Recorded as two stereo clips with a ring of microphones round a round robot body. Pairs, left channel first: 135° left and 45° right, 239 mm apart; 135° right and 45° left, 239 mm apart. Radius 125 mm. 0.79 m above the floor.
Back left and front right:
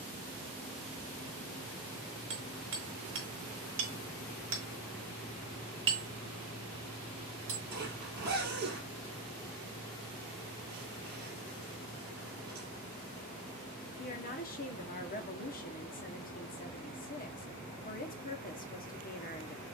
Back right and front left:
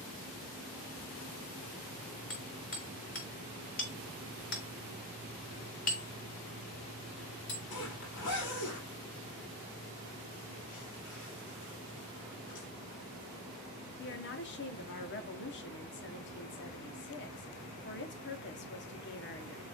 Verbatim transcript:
We are not ashamed of our revolution in seventeen seventy-six, for its purpose was to gain our independence.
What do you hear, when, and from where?
2.3 s hammering: 80° right, 3 m
7.7 s a zipper: 95° right, 3 m
14.0 s a woman speaking: 175° right, 1.4 m